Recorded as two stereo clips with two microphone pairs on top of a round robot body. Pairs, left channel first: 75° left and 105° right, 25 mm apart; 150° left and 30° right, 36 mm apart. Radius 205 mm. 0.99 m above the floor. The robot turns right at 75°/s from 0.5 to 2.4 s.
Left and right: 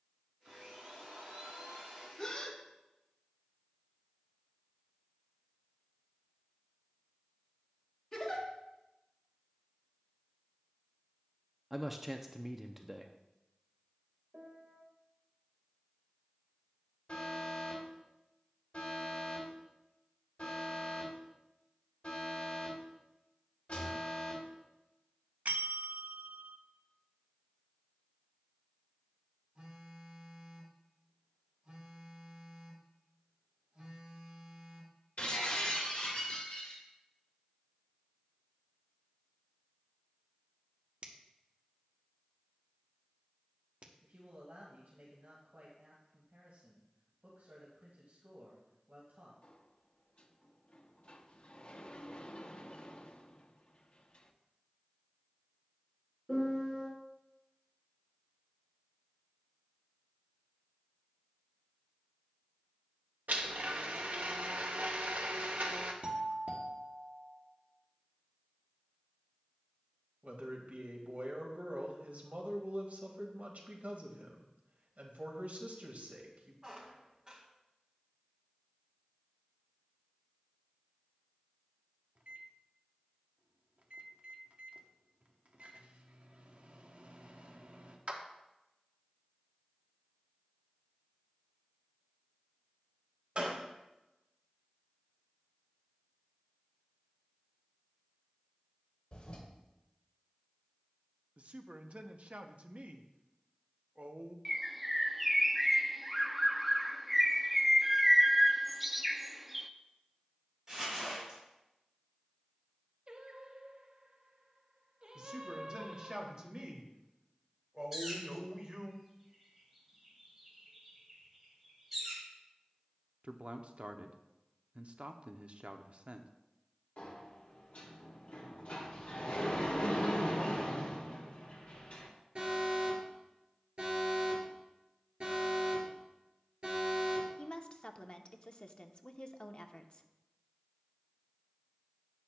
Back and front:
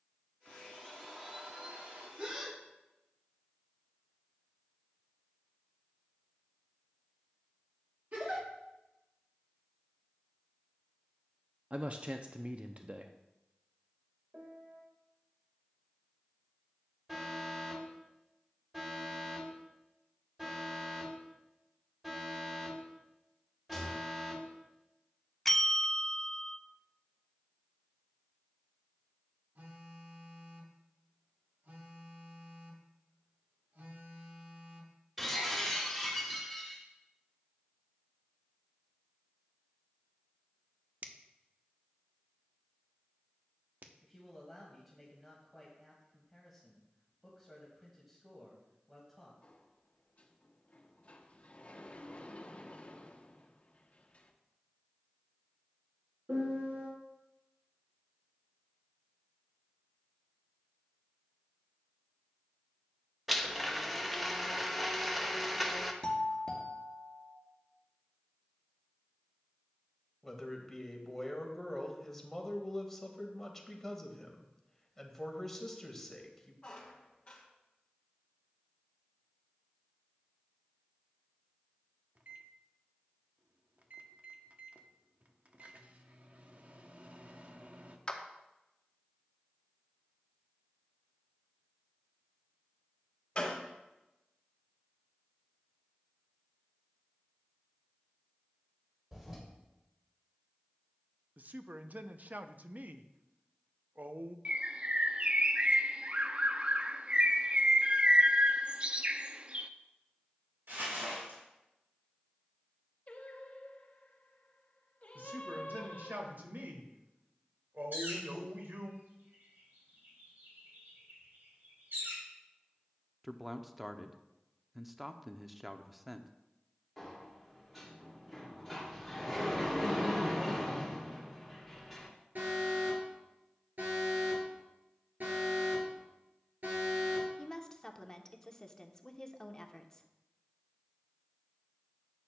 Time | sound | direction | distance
0.5 | a blender | 165° right | 1.4 m
2.2 | a gasp | 20° left | 1.4 m
8.1 | a giggle | 10° left | 2 m
11.7 | a man speaking | straight ahead | 0.7 m
14.3 | a piano | 85° right | 1.7 m
17.1 | an alarm | 45° left | 3.5 m
23.7 | a rattle | 55° left | 2.5 m
25.4 | a bell | 130° right | 0.5 m
29.6 | a phone buzzing | 55° right | 1.9 m
35.2 | breaking glass | 50° left | 3 m
41.0 | a finger snap | 55° right | 1.0 m
44.0 | a man speaking | 120° right | 1.9 m
49.4 | a sliding door | 95° left | 1.0 m
56.3 | a piano | 45° right | 4.5 m
63.3 | a blender | 115° right | 0.7 m
66.0 | a doorbell | 145° right | 2.5 m
70.2 | a man speaking | 130° right | 1.7 m
76.6 | a squeak | 160° right | 0.7 m
82.2 | a microwave | 65° right | 0.9 m
88.1 | a clap | 140° right | 1.0 m
93.3 | a gunshot | 145° right | 3.5 m
99.1 | a toilet flushing | 40° left | 3 m
101.4 | a woman speaking | 65° right | 0.6 m
104.5 | a bird | 5° left | 0.7 m
110.7 | crumpling | 35° right | 4.5 m
113.1 | singing | 165° right | 0.9 m
115.2 | a woman speaking | 40° right | 1.7 m
117.9 | a bird | 25° right | 3 m
123.2 | a man speaking | 105° right | 0.7 m
127.0 | a sliding door | 50° left | 2 m
132.3 | an alarm | 55° right | 3.5 m
137.4 | a woman speaking | 75° left | 1.0 m